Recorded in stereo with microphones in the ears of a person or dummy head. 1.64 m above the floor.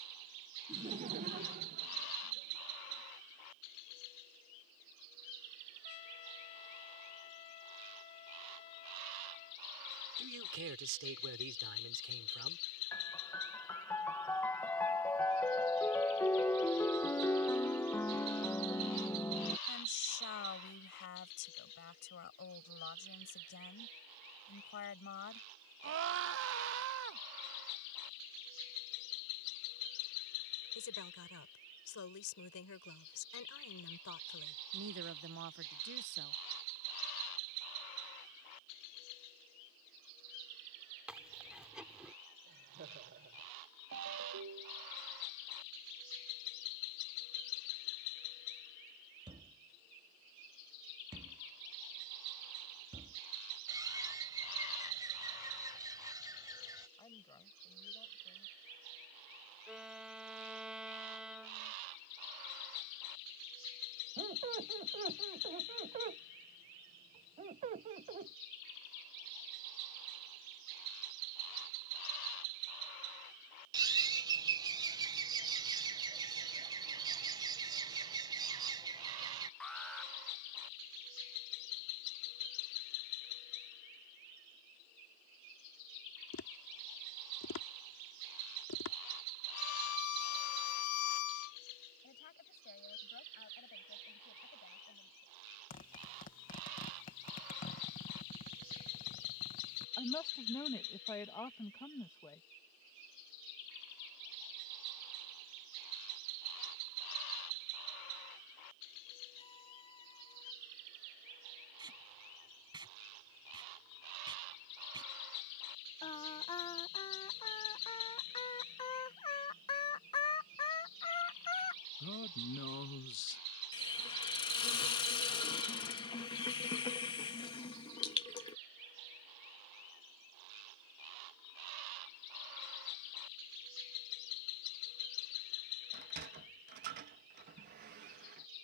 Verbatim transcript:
Do you care to state where these diamonds came from? And shall we have to go back to our old lodgings again? Inquired Maud. Isabel got up, slowly smoothing her gloves and eyeing them thoughtfully. Neither of them offered to do so. I'm drunk and you don't drink. Broke out at a banquet and became epidemic in the nation. I must have known it if I had often come this way. God knows.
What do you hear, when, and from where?
0.7 s laughter: 10° right (ahead or behind); by 3.0 s 55° right (ahead or behind)
5.8 s a trumpet: 35° left (ahead or behind)
10.2 s a man speaking: 70° right (ahead or behind)
12.9 s a piano: 15° left (ahead or behind)
19.7 s a woman speaking: 65° left (ahead or behind)
25.8 s a scream: 70° right (ahead or behind)
30.8 s a woman speaking: 85° left
34.7 s a woman speaking: 65° right (ahead or behind)
41.1 s chewing: 5° right (ahead or behind)
42.5 s laughter: 50° right (ahead or behind)
43.9 s a ringtone: 75° right (ahead or behind)
49.3 s a thud: 25° right (ahead or behind)
53.7 s a bird: 15° right (ahead or behind)
57.0 s a woman speaking: 20° left (ahead or behind)
59.7 s a violin: 5° right (ahead or behind)
64.2 s a squeak: 30° right (ahead or behind)
73.7 s a bird: 20° right (ahead or behind)
79.6 s an alarm: 5° left (ahead or behind)
86.3 s tapping: 80° left
89.6 s a violin: 70° left (ahead or behind)
92.0 s a woman speaking: 50° left (ahead or behind)
95.7 s a zipper: 45° left (ahead or behind)
100.0 s a woman speaking: 15° left (ahead or behind)
109.4 s a violin: 30° left (ahead or behind)
111.8 s tape being pulled: 20° right (ahead or behind)
116.0 s singing: 30° left (ahead or behind)
122.0 s a man speaking: 60° left (ahead or behind)
123.7 s a hiss: 25° left (ahead or behind)
135.9 s a sliding door: 50° right (ahead or behind)